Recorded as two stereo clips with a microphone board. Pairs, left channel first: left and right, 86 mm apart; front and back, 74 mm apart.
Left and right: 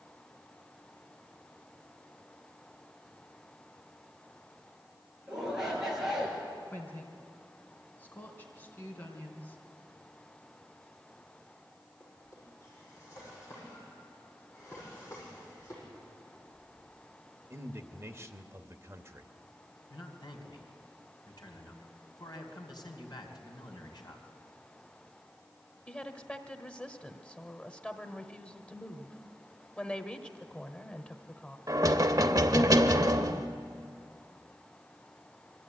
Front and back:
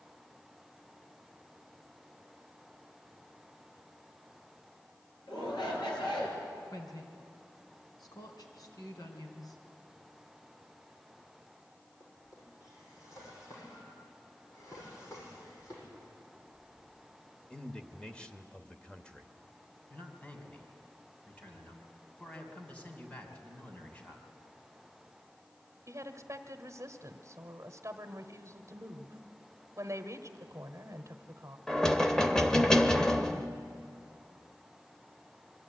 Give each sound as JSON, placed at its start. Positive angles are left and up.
{"t": 5.3, "sound": "a shout", "azimuth_deg": -5, "distance_m": 6.0}
{"t": 6.7, "sound": "a woman speaking", "azimuth_deg": 25, "distance_m": 3.0}
{"t": 12.0, "sound": "a drawer", "azimuth_deg": 35, "distance_m": 8.0}
{"t": 17.5, "sound": "a man speaking", "azimuth_deg": -65, "distance_m": 1.0}
{"t": 19.9, "sound": "a man speaking", "azimuth_deg": 70, "distance_m": 3.0}
{"t": 25.9, "sound": "a woman speaking", "azimuth_deg": 160, "distance_m": 1.2}
{"t": 31.7, "sound": "knocking", "azimuth_deg": -80, "distance_m": 0.8}